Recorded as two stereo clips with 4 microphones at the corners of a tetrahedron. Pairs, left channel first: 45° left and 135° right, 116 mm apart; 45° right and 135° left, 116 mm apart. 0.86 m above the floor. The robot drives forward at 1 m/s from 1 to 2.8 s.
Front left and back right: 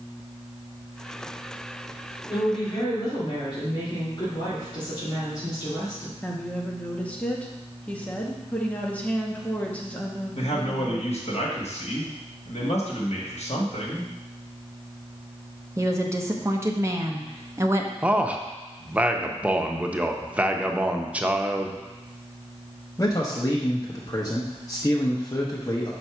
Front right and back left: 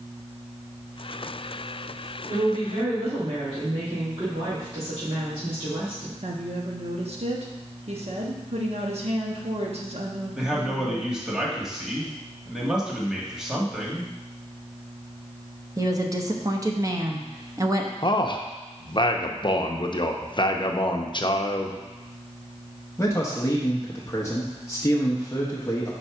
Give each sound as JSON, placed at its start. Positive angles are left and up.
{"t": 2.3, "sound": "a woman speaking", "azimuth_deg": 90, "distance_m": 3.5}
{"t": 6.2, "sound": "a woman speaking", "azimuth_deg": 125, "distance_m": 1.1}
{"t": 10.4, "sound": "a man speaking", "azimuth_deg": 50, "distance_m": 1.6}
{"t": 15.8, "sound": "a woman speaking", "azimuth_deg": 175, "distance_m": 0.8}
{"t": 18.0, "sound": "a man speaking", "azimuth_deg": -60, "distance_m": 0.7}
{"t": 23.0, "sound": "a man speaking", "azimuth_deg": 5, "distance_m": 0.8}